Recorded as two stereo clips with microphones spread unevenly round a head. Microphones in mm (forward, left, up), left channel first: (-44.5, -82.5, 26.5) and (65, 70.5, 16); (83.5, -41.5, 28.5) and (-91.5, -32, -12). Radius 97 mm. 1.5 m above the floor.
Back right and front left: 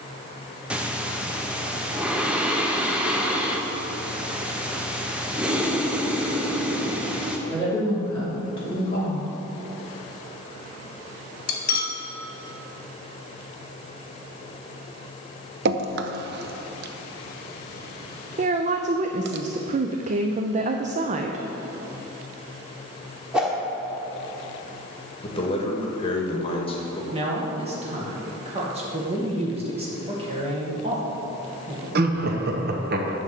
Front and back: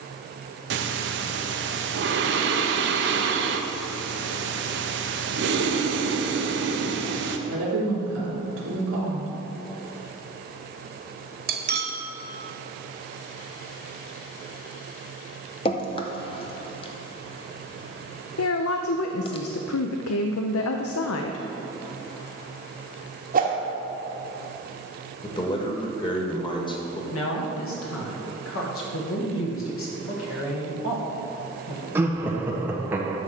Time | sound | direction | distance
0.7 | breathing | 140° left | 0.6 m
7.5 | a woman speaking | 160° left | 3 m
11.5 | cutlery clinking | 150° right | 1.1 m
15.7 | dripping | 35° left | 0.6 m
18.4 | a woman speaking | straight ahead | 0.5 m
23.3 | a whoosh | 145° left | 1.2 m
25.2 | a man speaking | 65° right | 1.4 m
27.1 | a man speaking | 5° right | 2 m
31.9 | laughter | 100° left | 1.1 m